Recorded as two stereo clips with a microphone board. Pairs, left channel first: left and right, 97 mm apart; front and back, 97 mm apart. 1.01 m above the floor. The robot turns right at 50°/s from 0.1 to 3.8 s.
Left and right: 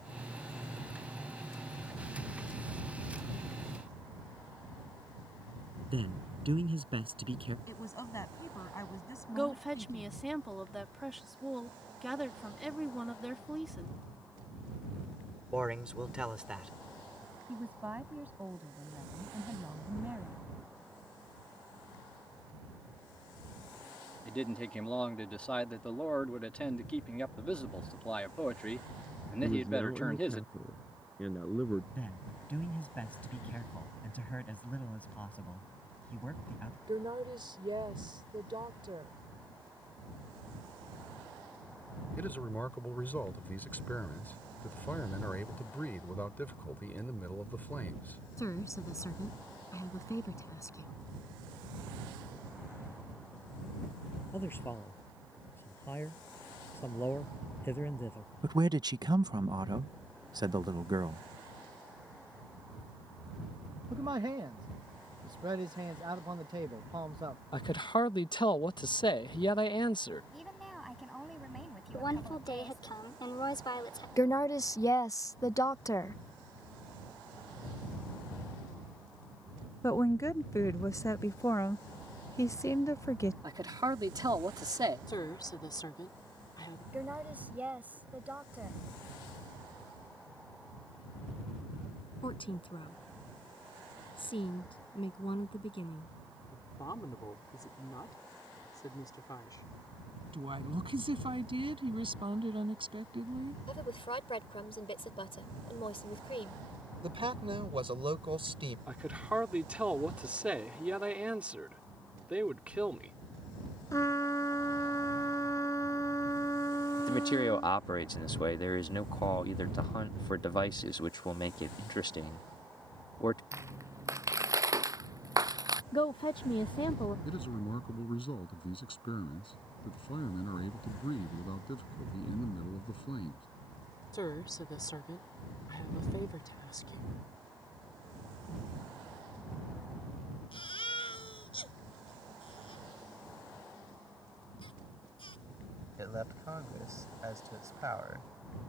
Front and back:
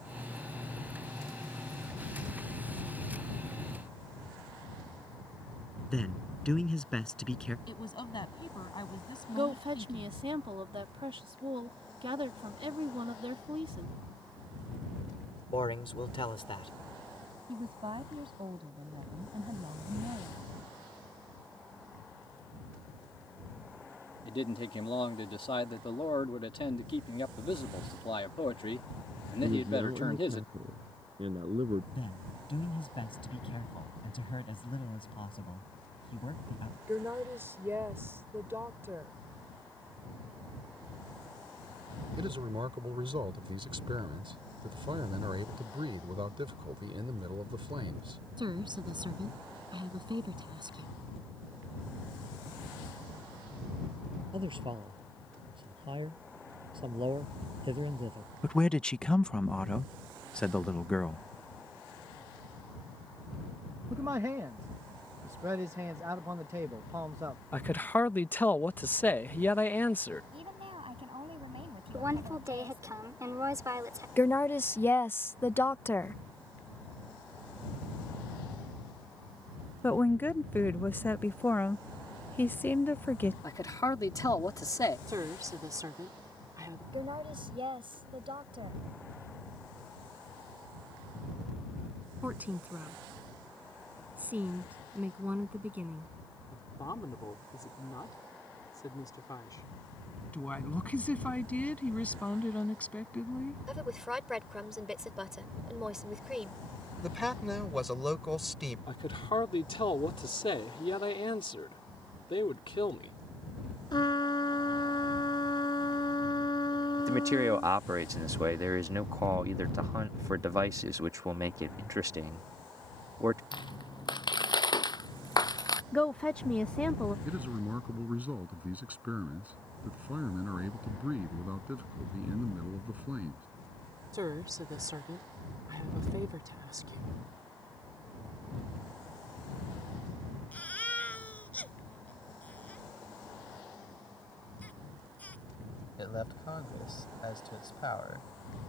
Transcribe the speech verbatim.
Then, doing his best to be careful. It was of that paper I was this morning. Go fetch me a sample of that precious wool gathered from every one of their fleeces. Borings will tell us that. He was five years older than Revan and had long been married. It didn't take him long to decide that the Lord would attend to keeping up the visible supply of poetry, and then he had better turn his attention. And that liver. Then, doing his best to be careful and to hurt as little as possible, he worked the out. Gernardus, yes, the doctor. It is a remarkable result of these experiments that the firemen are able to breathe without difficulty in the middle of the flames. Sir, said the servant, I have a favor to ask you. Others follow, some higher, some lower, hither and thither. But where did she come from, Otto? Said the little girl. Look at my hands. He spread his hands out upon the table, palms up. I could hardly tell what to say, yet I answered. Even now, I can only remain with you. The wonderful day had come, and Roy's violets had... Gernardus, yes, the doctor. But when good food was set before him, he seemed to forget. I could hardly tell what to say. Sir, said the servant, I have... Gernardus, yes, the doctor. Fourteenth row. Seemed make one at the beginning. Abominable, is it not? Said Mister Fyshe. Do I look as if I did? He responded unexpectedly. Cover with fried breadcrumbs and bits of butter, and moisten with cream. The Patna was a local steep. I could hardly tell what to say, yet I answered. They would kill me. If the material operates in this way, there is no call either to hunt for devices which will make it interesting, or to... Go fetch me a sample. It is a remarkable result of these experiments that the firemen are able to breathe without difficulty in the middle of the flames. Sir, said the servant, I have a favor to ask you. It left Congress as to its power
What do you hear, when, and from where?
5.9 s a man speaking: 80° right
7.7 s a woman speaking: 35° left
9.3 s a woman speaking: straight behind
15.5 s a man speaking: 10° right
17.5 s a woman speaking: 160° right
24.2 s a man speaking: 15° left
29.4 s a man speaking: 170° left
31.9 s a man speaking: 15° left
36.9 s a woman speaking: 115° right
42.2 s a man speaking: 160° left
48.4 s a woman speaking: 145° left
54.3 s a man speaking: 155° left
58.4 s a man speaking: 75° right
63.9 s a man speaking: 125° right
67.5 s a man speaking: 70° left
70.3 s a woman speaking: straight behind
71.9 s a woman speaking: 125° left
74.2 s a woman speaking: 55° left
79.8 s a woman speaking: 60° left
83.4 s a man speaking: 50° right
85.1 s a woman speaking: 130° left
86.9 s a woman speaking: 160° right
92.2 s a woman speaking: 105° left
96.5 s a woman speaking: 45° left
100.3 s a woman speaking: 75° right
103.7 s a woman speaking: 95° left
107.0 s a man speaking: 95° right
108.9 s a man speaking: 15° right
113.9 s a trumpet: 35° left
117.0 s a man speaking: 125° left
123.5 s footsteps: 30° right; by 125.8 s 45° right
125.9 s a woman speaking: 75° left
127.2 s a man speaking: 105° left
134.1 s a woman speaking: 135° left
140.5 s a baby crying: 75° left
146.0 s a man speaking: 35° right